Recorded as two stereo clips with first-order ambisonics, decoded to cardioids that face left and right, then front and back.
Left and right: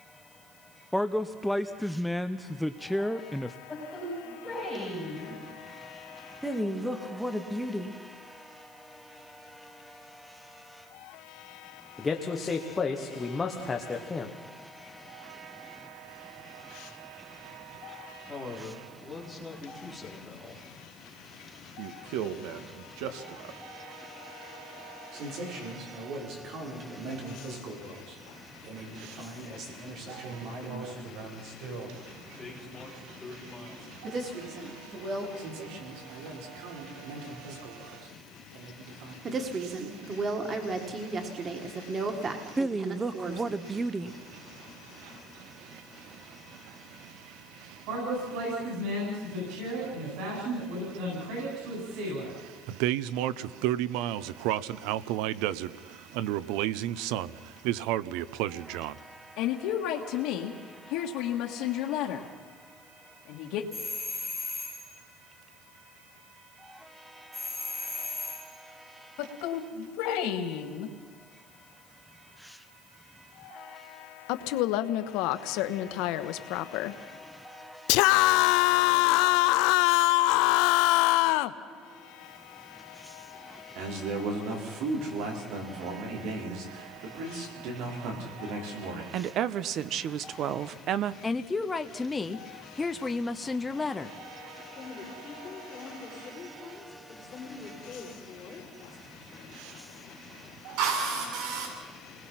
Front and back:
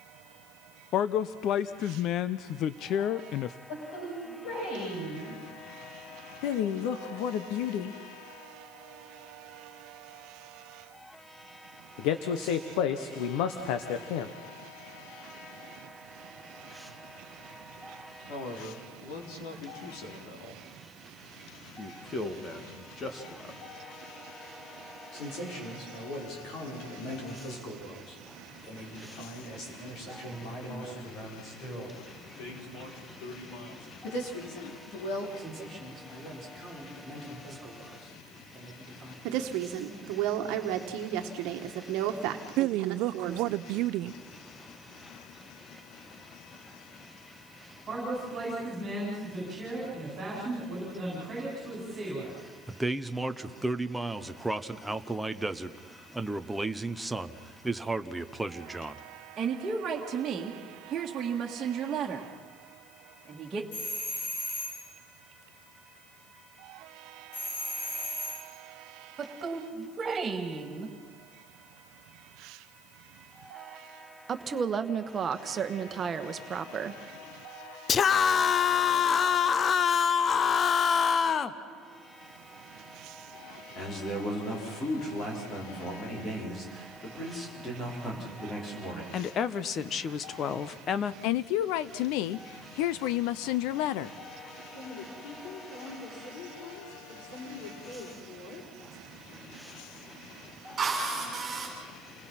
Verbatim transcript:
Argo spliced his man to the chair in a... But the rain! Billy, look, what a beauty. To get to a safe place, we must pass their camp. However, let's not be too sentimental. You killed that just about. Sensations are what is common to the mental and physical worlds. They may be defined as the intersection of mind and motion around the still. Pigs march thirty miles. For this reason, the will sensations are what is common to the mental and physical worlds. They may be defined. For this reason, the will I read to you yesterday is of no effect. Billy, look, what a beauty. Argo spliced his man to the chair in a fashion that would have done credit to a sailor. A day's march of thirty miles across an alkali desert under a blazing sun is hardly a pleasure jaunt. And if you write to me, here's where you must send your letter. And he gets... But the rain! Up to eleven o'clock, certain attire was proper. As there was enough food to last them for many days, the prince did not hunt the next morning. And ever since she was twelve, Emma... And if you write to me, here's where you must send your letter.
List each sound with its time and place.
0.9 s a man speaking: straight ahead, 0.5 m
3.7 s a woman speaking: 10° left, 9 m
6.4 s a woman speaking: straight ahead, 1.4 m
12.0 s a man speaking: 15° left, 1.2 m
18.3 s a man speaking: straight ahead, 4.5 m
21.8 s a man speaking: 70° right, 1.7 m
25.1 s a man speaking: 45° right, 5.5 m
30.0 s a man speaking: 60° right, 8 m
32.2 s a man speaking: 5° left, 7 m
34.0 s a woman speaking: 30° right, 4.5 m
35.4 s a man speaking: 85° right, 4.5 m
39.2 s a woman speaking: 155° right, 1.5 m
42.6 s a woman speaking: 165° right, 0.6 m
47.9 s a man speaking: 110° right, 9 m
52.7 s a man speaking: 95° right, 0.7 m
59.4 s a woman speaking: 110° left, 1.8 m
63.7 s a doorbell: 10° right, 7.5 m
69.2 s a woman speaking: 110° left, 2.5 m
74.3 s a woman speaking: 110° left, 1.2 m
77.9 s a scream: 65° left, 0.6 m
83.8 s a man speaking: 65° right, 5 m
89.1 s a woman speaking: 50° right, 0.7 m
91.2 s a woman speaking: 10° left, 0.6 m
94.7 s a woman speaking: 20° left, 5.5 m
100.8 s a drill: 110° right, 7.5 m